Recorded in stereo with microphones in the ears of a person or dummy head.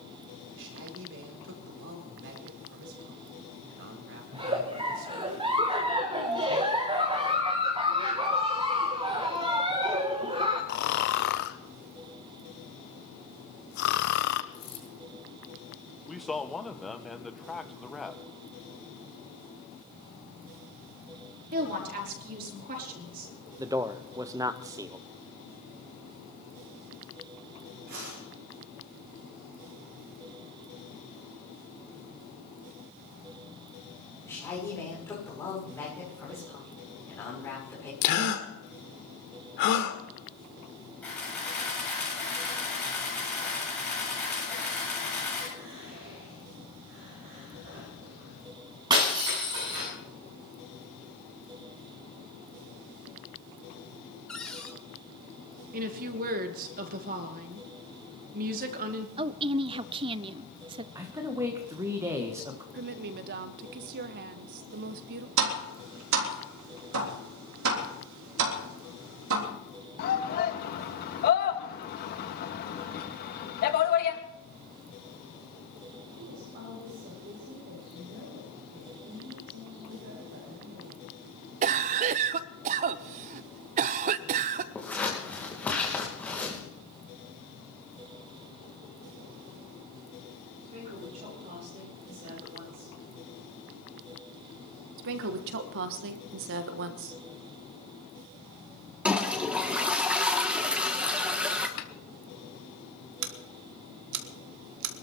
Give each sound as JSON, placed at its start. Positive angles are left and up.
{"t": 0.5, "sound": "a man speaking", "side_deg": -70, "distance_m": 4.0}
{"t": 4.3, "sound": "a giggle", "side_deg": -20, "distance_m": 1.0}
{"t": 10.7, "sound": "snoring", "side_deg": 50, "distance_m": 0.9}
{"t": 14.5, "sound": "a dropped coin", "side_deg": 45, "distance_m": 8.5}
{"t": 16.1, "sound": "a man speaking", "side_deg": 5, "distance_m": 0.9}
{"t": 21.5, "sound": "a woman speaking", "side_deg": -45, "distance_m": 4.5}
{"t": 23.6, "sound": "a man speaking", "side_deg": -15, "distance_m": 0.6}
{"t": 27.9, "sound": "a whoosh", "side_deg": -50, "distance_m": 5.5}
{"t": 34.2, "sound": "a man speaking", "side_deg": 10, "distance_m": 7.5}
{"t": 38.0, "sound": "a gasp", "side_deg": 55, "distance_m": 2.0}
{"t": 41.0, "sound": "a camera shutter", "side_deg": 0, "distance_m": 9.5}
{"t": 45.6, "sound": "whispering", "side_deg": -45, "distance_m": 5.5}
{"t": 48.9, "sound": "breaking glass", "side_deg": -25, "distance_m": 9.5}
{"t": 54.3, "sound": "a cupboard door", "side_deg": 10, "distance_m": 3.0}
{"t": 55.7, "sound": "a woman speaking", "side_deg": -45, "distance_m": 2.0}
{"t": 59.2, "sound": "a woman speaking", "side_deg": -25, "distance_m": 0.6}
{"t": 61.0, "sound": "a man speaking", "side_deg": -15, "distance_m": 1.5}
{"t": 62.7, "sound": "a woman speaking", "side_deg": -50, "distance_m": 0.9}
{"t": 65.4, "sound": "tapping", "side_deg": -75, "distance_m": 3.0}
{"t": 70.0, "sound": "a shout", "side_deg": 60, "distance_m": 2.5}
{"t": 76.2, "sound": "a woman speaking", "side_deg": -45, "distance_m": 6.0}
{"t": 81.6, "sound": "a cough", "side_deg": -40, "distance_m": 0.6}
{"t": 84.8, "sound": "scissors", "side_deg": 5, "distance_m": 2.5}
{"t": 90.6, "sound": "a woman speaking", "side_deg": -35, "distance_m": 9.5}
{"t": 95.0, "sound": "a woman speaking", "side_deg": -60, "distance_m": 1.2}
{"t": 99.0, "sound": "a toilet flushing", "side_deg": 0, "distance_m": 1.3}
{"t": 101.8, "sound": "a snare drum", "side_deg": 45, "distance_m": 0.8}
{"t": 103.2, "sound": "scissors", "side_deg": -65, "distance_m": 1.7}